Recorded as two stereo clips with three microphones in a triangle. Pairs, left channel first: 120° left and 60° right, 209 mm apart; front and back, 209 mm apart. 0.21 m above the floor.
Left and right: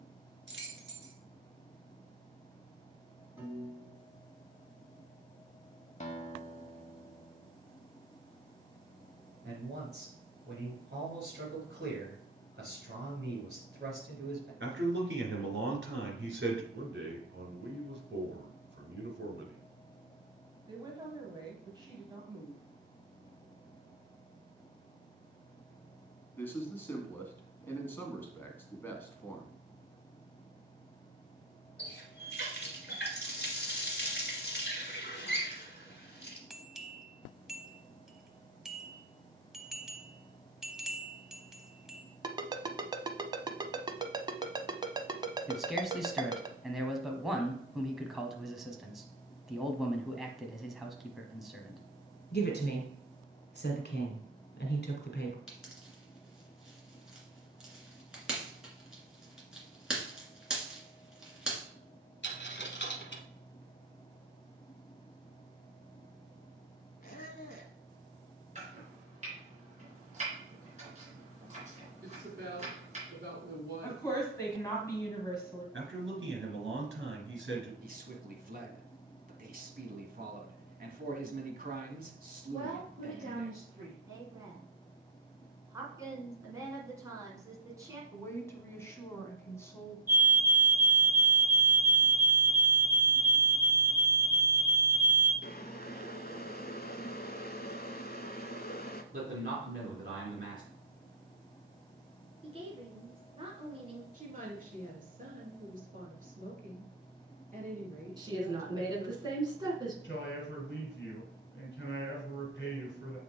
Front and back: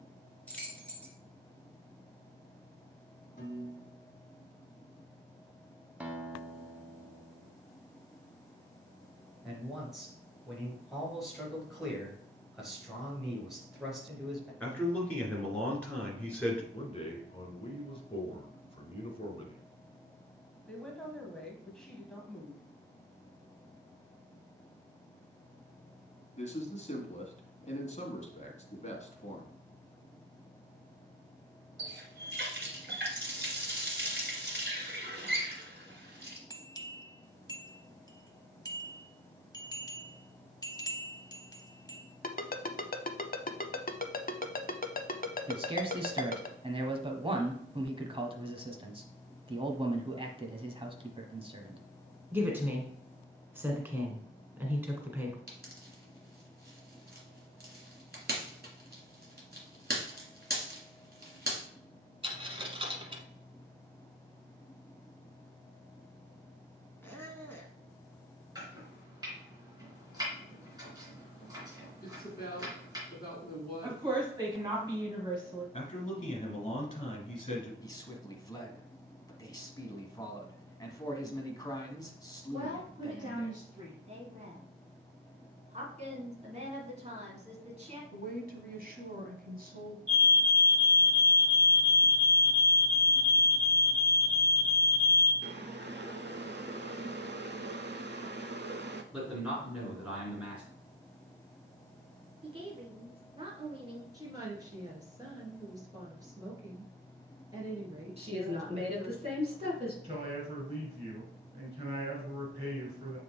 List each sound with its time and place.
0.5 s keys jangling: 85° right, 2 m
3.4 s a piano: 15° left, 1.7 m
6.0 s a guitar: 100° left, 0.7 m
9.4 s a man speaking: 90° right, 4 m
14.6 s a man speaking: 85° right, 2.5 m
16.7 s a man speaking: 60° right, 1.8 m
20.7 s a woman speaking: 80° right, 1.1 m
26.4 s a man speaking: 40° left, 1.4 m
31.8 s a running tap: 150° left, 1.9 m
36.5 s a bell: 25° left, 0.8 m
42.2 s a ringtone: straight ahead, 0.6 m
45.5 s a man speaking: 150° right, 1.0 m
52.3 s a woman speaking: 100° left, 1.7 m
55.5 s a pop: 145° right, 2 m
62.2 s a dropped coin: 120° left, 1.0 m
67.0 s a squeak: 75° left, 1.1 m
68.5 s chopping: 110° right, 3 m
72.0 s a woman speaking: 60° right, 1.8 m
73.8 s a woman speaking: 165° left, 1.4 m
75.7 s a man speaking: 65° right, 2 m
77.8 s a man speaking: 65° right, 1.5 m
82.5 s a woman speaking: 110° right, 3 m
84.1 s a woman speaking: 130° right, 1.9 m
88.1 s a woman speaking: 170° right, 1.3 m
90.1 s a fire alarm: 160° left, 2 m
95.4 s boiling: 155° left, 0.6 m
99.1 s a man speaking: 95° right, 3.5 m
102.4 s a woman speaking: 120° right, 2.5 m
104.1 s a woman speaking: 110° right, 3 m
108.2 s a woman speaking: 125° right, 2.5 m
110.0 s a man speaking: 125° left, 2.5 m